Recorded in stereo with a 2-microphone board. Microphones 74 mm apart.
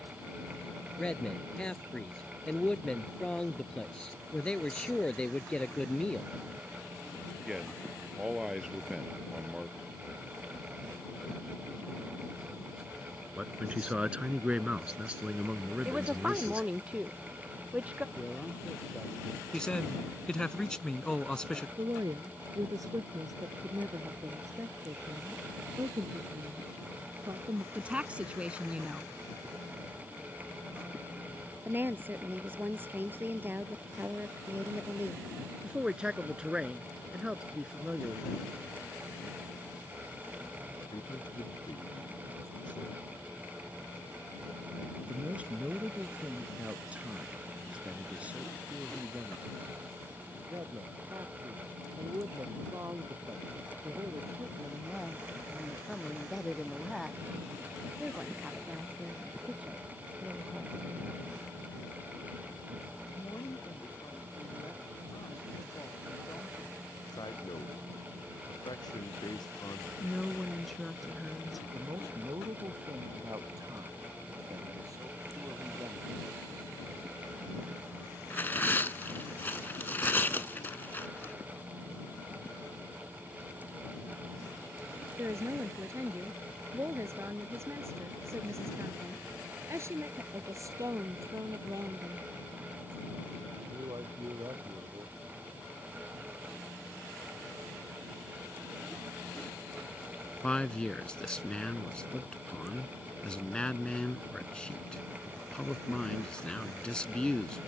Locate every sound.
1.0 s a man speaking: 10° left (ahead or behind)
7.4 s a man speaking: 5° right (ahead or behind)
13.4 s a man speaking: 15° right (ahead or behind)
15.8 s a woman speaking: 15° right (ahead or behind)
18.1 s a man speaking: 10° left (ahead or behind)
19.5 s a man speaking: 10° left (ahead or behind)
21.8 s a woman speaking: 50° right (ahead or behind)
27.8 s a woman speaking: 15° right (ahead or behind)
31.6 s a woman speaking: 25° right (ahead or behind)
35.6 s a man speaking: 10° right (ahead or behind)
40.9 s a man speaking: 80° left
45.1 s a man speaking: 20° right (ahead or behind)
50.5 s a man speaking: 40° right (ahead or behind)
54.6 s a woman speaking: 5° left (ahead or behind)
58.0 s a woman speaking: 15° right (ahead or behind)
63.1 s a woman speaking: 55° left (ahead or behind)
67.1 s a man speaking: 65° left (ahead or behind)
70.0 s a woman speaking: centre (ahead or behind)
71.7 s a man speaking: 50° right (ahead or behind)
78.3 s tearing paper: 30° left (ahead or behind)
85.2 s a woman speaking: 35° right (ahead or behind)
90.3 s a woman speaking: 45° right (ahead or behind)
93.5 s a man speaking: 65° right (ahead or behind)
100.4 s a man speaking: 15° left (ahead or behind)